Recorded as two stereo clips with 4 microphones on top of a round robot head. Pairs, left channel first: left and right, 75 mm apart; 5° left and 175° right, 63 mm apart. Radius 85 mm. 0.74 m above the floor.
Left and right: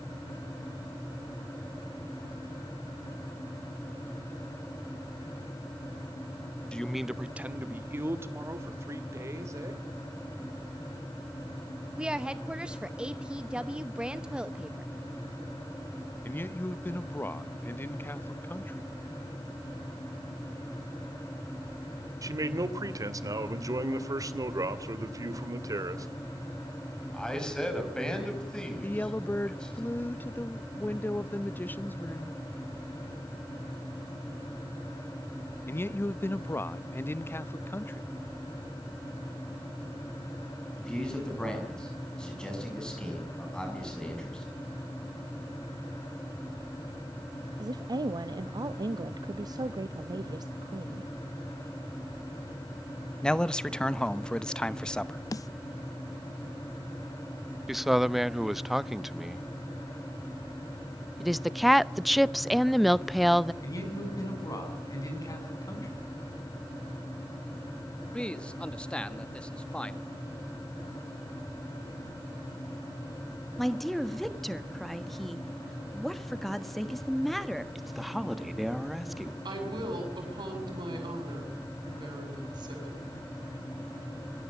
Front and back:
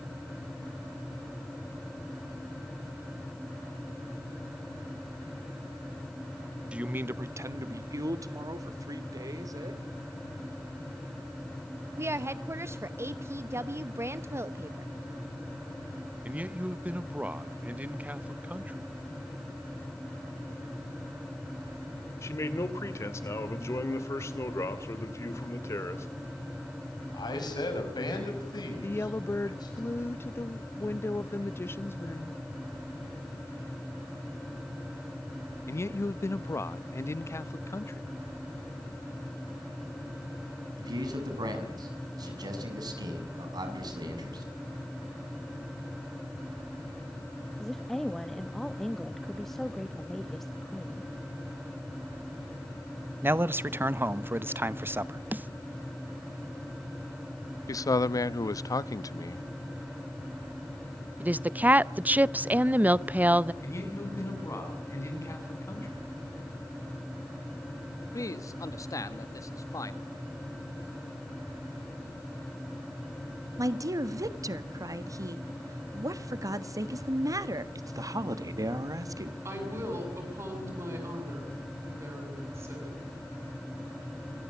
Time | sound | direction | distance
6.7 | a man speaking | 145° left | 0.8 m
12.0 | a woman speaking | 165° right | 0.9 m
16.2 | a man speaking | 130° left | 0.9 m
22.2 | a man speaking | 50° right | 2.5 m
27.1 | a man speaking | 10° left | 6.5 m
28.8 | a woman speaking | 35° left | 0.8 m
35.7 | a man speaking | 35° left | 0.7 m
40.8 | a man speaking | 170° left | 6 m
47.6 | a woman speaking | 80° right | 0.8 m
53.2 | a man speaking | 160° left | 1.0 m
55.3 | a snare drum | 120° left | 0.5 m
57.7 | a man speaking | 5° right | 0.8 m
61.2 | a woman speaking | straight behind | 0.7 m
63.6 | a man speaking | 50° left | 8.5 m
68.1 | a man speaking | 15° left | 1.7 m
73.6 | a woman speaking | 175° left | 1.6 m
77.8 | a woman speaking | straight behind | 1.5 m
79.5 | a woman speaking | 125° right | 8 m